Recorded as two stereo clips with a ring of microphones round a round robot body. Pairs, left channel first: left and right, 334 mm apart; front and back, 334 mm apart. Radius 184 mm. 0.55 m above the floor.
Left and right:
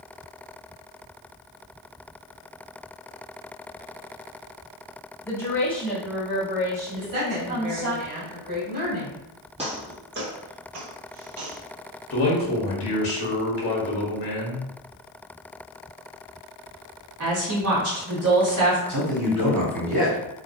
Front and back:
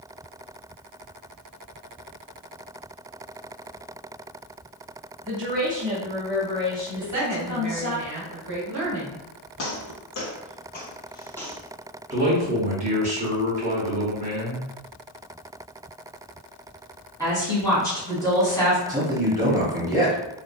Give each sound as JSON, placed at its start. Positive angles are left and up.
{"t": 5.2, "sound": "a woman speaking", "azimuth_deg": 170, "distance_m": 1.2}
{"t": 7.0, "sound": "a woman speaking", "azimuth_deg": -140, "distance_m": 1.1}
{"t": 9.6, "sound": "footsteps", "azimuth_deg": -20, "distance_m": 1.0}
{"t": 12.1, "sound": "a man speaking", "azimuth_deg": 120, "distance_m": 0.8}
{"t": 17.2, "sound": "a woman speaking", "azimuth_deg": -80, "distance_m": 1.6}
{"t": 18.9, "sound": "a man speaking", "azimuth_deg": -115, "distance_m": 1.8}